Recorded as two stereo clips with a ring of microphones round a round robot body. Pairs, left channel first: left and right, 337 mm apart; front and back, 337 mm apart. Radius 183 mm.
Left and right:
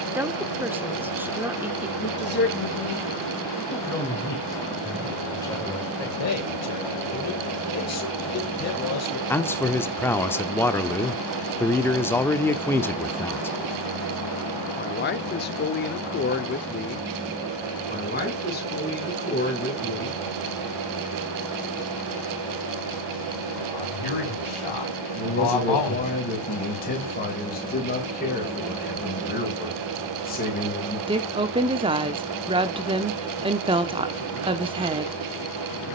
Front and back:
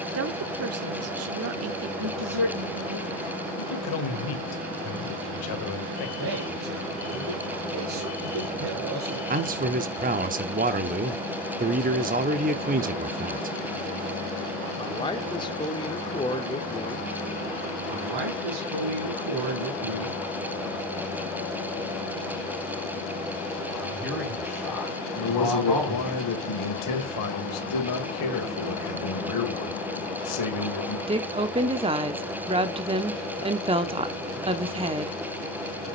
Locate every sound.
0.1 s a woman speaking: 170° right, 0.9 m
2.0 s a woman speaking: 150° left, 4 m
3.6 s a man speaking: 10° left, 1.9 m
6.2 s a man speaking: 130° left, 1.9 m
9.3 s a man speaking: 165° left, 0.8 m
14.8 s a man speaking: 65° left, 0.8 m
17.9 s a man speaking: 150° left, 5 m
23.7 s a man speaking: 90° left, 4 m
25.2 s a man speaking: 25° left, 2.5 m
31.1 s a woman speaking: 135° right, 0.7 m